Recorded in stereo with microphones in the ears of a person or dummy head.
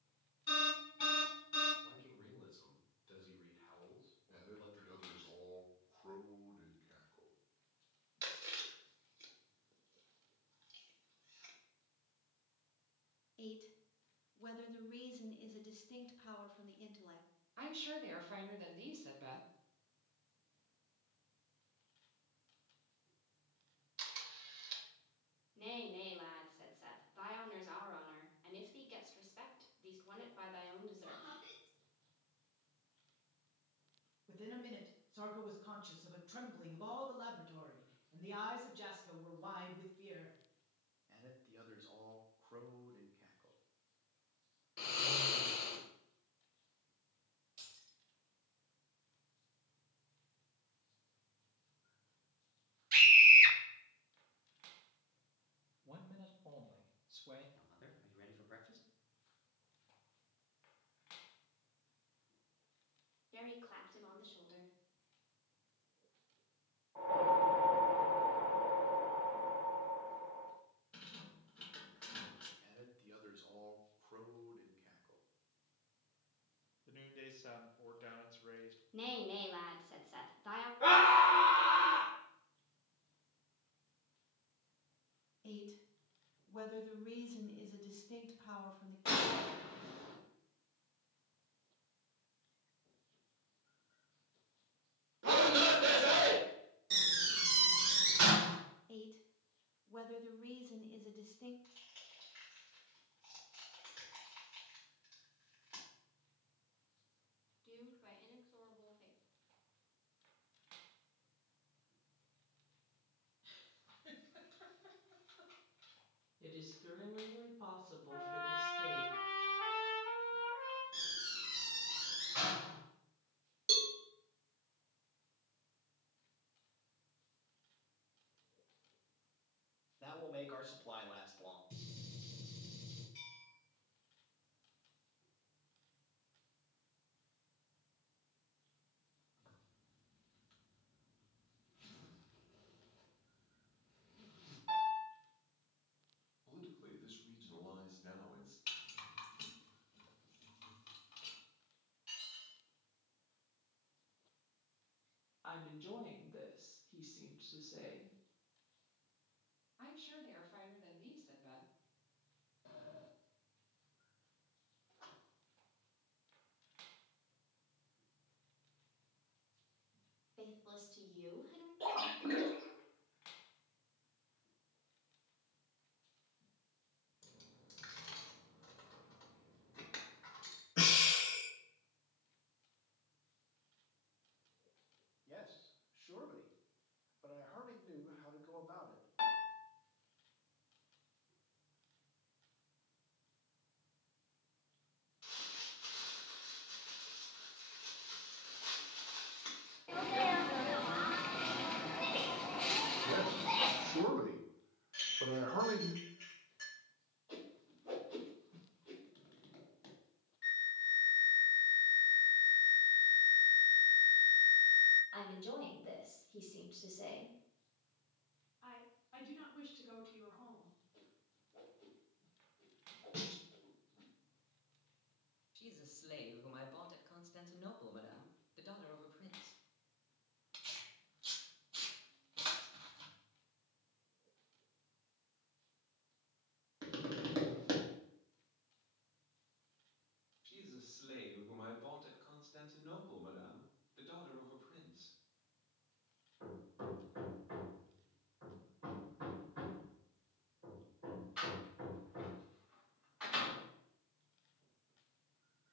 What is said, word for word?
Like in realism, does he read Howells? And then like the others all crowed and cackled. eight. Whether the reason is a distinct power from the intellect. I am sure they are finer than these, said Beth. Nay, nay, lad, said Seth, thy honour's our honour, and if thee getst respect, thee'st won it by thy own desert. Within a minute, Sarka was conscious of a trembling of all the laboratory, and the eyes of Jaska were wide with fear. And it the others all crowed and cackled. One minute only. Sway. Now, Mother, are you ready for breakfast? Jerry clapped him on the shoulder. And it the others all crowed and cackled. The noonday sun poured down its rays. Nay, nay, lad, said Seth, thy honour... Ah! eight. Whether the reason is a distinct power from the... eight. Whether the reason is a distinct... Doomed by inexorable fate. It is thrillingly possible for the state... That will make our supply last long. Politically, this region lies now in... I'm enjoying this, he seemed to say. I'm sure they are finer than these, said Beth. Faithless to you, Henry? Yes, surely, but I hardly knew how to go about it. Yes, surely, but I hardly knew... I'm enjoying this, he seemed to say. I, I do not wish to go to your home. She is a slave whom I bought at Constantinople, madame, the daughter of a prince. She is a slave whom I bought at Constantinople, madame, the daughter of a prince.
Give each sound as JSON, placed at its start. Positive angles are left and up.
{"t": 0.5, "sound": "an alarm", "side_deg": 30, "distance_m": 1.6}
{"t": 1.8, "sound": "a man speaking", "side_deg": 25, "distance_m": 1.6}
{"t": 4.3, "sound": "a man speaking", "side_deg": -15, "distance_m": 2.0}
{"t": 8.2, "sound": "chewing", "side_deg": -15, "distance_m": 0.8}
{"t": 13.4, "sound": "a woman speaking", "side_deg": 45, "distance_m": 0.9}
{"t": 17.6, "sound": "a woman speaking", "side_deg": -55, "distance_m": 0.8}
{"t": 24.0, "sound": "a camera shutter", "side_deg": -50, "distance_m": 0.8}
{"t": 25.6, "sound": "a woman speaking", "side_deg": 0, "distance_m": 2.0}
{"t": 31.0, "sound": "laughter", "side_deg": -40, "distance_m": 1.2}
{"t": 34.3, "sound": "a man speaking", "side_deg": -20, "distance_m": 2.0}
{"t": 41.1, "sound": "a man speaking", "side_deg": -15, "distance_m": 0.6}
{"t": 44.8, "sound": "snoring", "side_deg": 45, "distance_m": 1.2}
{"t": 47.6, "sound": "keys jangling", "side_deg": -45, "distance_m": 0.9}
{"t": 52.9, "sound": "a scream", "side_deg": -45, "distance_m": 0.6}
{"t": 55.9, "sound": "a man speaking", "side_deg": -20, "distance_m": 0.5}
{"t": 57.5, "sound": "a man speaking", "side_deg": 55, "distance_m": 0.8}
{"t": 63.3, "sound": "a woman speaking", "side_deg": 20, "distance_m": 1.7}
{"t": 67.0, "sound": "a whoosh", "side_deg": -15, "distance_m": 2.0}
{"t": 70.9, "sound": "a rattle", "side_deg": 5, "distance_m": 1.0}
{"t": 72.6, "sound": "a man speaking", "side_deg": -40, "distance_m": 0.8}
{"t": 76.9, "sound": "a man speaking", "side_deg": 40, "distance_m": 0.7}
{"t": 78.9, "sound": "a woman speaking", "side_deg": 0, "distance_m": 0.8}
{"t": 80.8, "sound": "a scream", "side_deg": 25, "distance_m": 2.5}
{"t": 85.4, "sound": "a woman speaking", "side_deg": 65, "distance_m": 1.1}
{"t": 89.0, "sound": "a gunshot", "side_deg": 30, "distance_m": 1.4}
{"t": 95.2, "sound": "a shout", "side_deg": -65, "distance_m": 0.7}
{"t": 96.9, "sound": "a door slam", "side_deg": -65, "distance_m": 0.7}
{"t": 98.9, "sound": "a woman speaking", "side_deg": 15, "distance_m": 0.6}
{"t": 101.6, "sound": "crushing", "side_deg": -5, "distance_m": 1.5}
{"t": 107.6, "sound": "a woman speaking", "side_deg": 0, "distance_m": 1.6}
{"t": 113.4, "sound": "a giggle", "side_deg": -15, "distance_m": 2.0}
{"t": 116.4, "sound": "a woman speaking", "side_deg": -20, "distance_m": 2.0}
{"t": 118.1, "sound": "a trumpet", "side_deg": 35, "distance_m": 1.5}
{"t": 120.9, "sound": "a door slam", "side_deg": -15, "distance_m": 1.5}
{"t": 123.7, "sound": "a cowbell", "side_deg": -40, "distance_m": 0.6}
{"t": 130.0, "sound": "a man speaking", "side_deg": 10, "distance_m": 1.5}
{"t": 131.7, "sound": "a gunshot", "side_deg": -20, "distance_m": 1.9}
{"t": 133.2, "sound": "a bell", "side_deg": 30, "distance_m": 1.6}
{"t": 139.4, "sound": "a zipper", "side_deg": 5, "distance_m": 2.0}
{"t": 144.7, "sound": "a piano", "side_deg": -25, "distance_m": 1.5}
{"t": 146.5, "sound": "a man speaking", "side_deg": 35, "distance_m": 1.6}
{"t": 148.7, "sound": "a rattle", "side_deg": 50, "distance_m": 1.2}
{"t": 152.1, "sound": "dishes clattering", "side_deg": -5, "distance_m": 2.5}
{"t": 155.4, "sound": "a woman speaking", "side_deg": 15, "distance_m": 0.9}
{"t": 159.8, "sound": "a woman speaking", "side_deg": 15, "distance_m": 1.7}
{"t": 162.7, "sound": "a sliding door", "side_deg": 60, "distance_m": 1.0}
{"t": 164.9, "sound": "a splash", "side_deg": -5, "distance_m": 2.5}
{"t": 170.4, "sound": "a woman speaking", "side_deg": 0, "distance_m": 1.7}
{"t": 171.8, "sound": "a splash", "side_deg": -10, "distance_m": 0.9}
{"t": 177.2, "sound": "a dropped coin", "side_deg": 20, "distance_m": 1.2}
{"t": 180.8, "sound": "breathing", "side_deg": 80, "distance_m": 0.6}
{"t": 185.3, "sound": "a man speaking", "side_deg": 15, "distance_m": 1.5}
{"t": 189.2, "sound": "a piano", "side_deg": 50, "distance_m": 0.6}
{"t": 195.2, "sound": "crumpling", "side_deg": 30, "distance_m": 1.4}
{"t": 199.9, "sound": "a sneeze", "side_deg": 5, "distance_m": 0.5}
{"t": 203.0, "sound": "a man speaking", "side_deg": -60, "distance_m": 0.7}
{"t": 204.9, "sound": "a clink", "side_deg": 25, "distance_m": 2.0}
{"t": 207.3, "sound": "a whoosh", "side_deg": -10, "distance_m": 2.0}
{"t": 209.0, "sound": "tapping", "side_deg": 20, "distance_m": 1.4}
{"t": 210.4, "sound": "a flute", "side_deg": 60, "distance_m": 1.2}
{"t": 215.1, "sound": "a woman speaking", "side_deg": 35, "distance_m": 1.5}
{"t": 218.6, "sound": "a woman speaking", "side_deg": 25, "distance_m": 1.5}
{"t": 220.9, "sound": "a whoosh", "side_deg": 25, "distance_m": 1.9}
{"t": 223.1, "sound": "a snare drum", "side_deg": -10, "distance_m": 2.0}
{"t": 225.6, "sound": "a man speaking", "side_deg": 80, "distance_m": 1.0}
{"t": 230.5, "sound": "tearing paper", "side_deg": -25, "distance_m": 0.5}
{"t": 236.8, "sound": "tapping", "side_deg": -20, "distance_m": 0.7}
{"t": 240.4, "sound": "a man speaking", "side_deg": 10, "distance_m": 2.5}
{"t": 246.4, "sound": "hammering", "side_deg": -25, "distance_m": 1.1}
{"t": 251.4, "sound": "a door slam", "side_deg": -5, "distance_m": 1.3}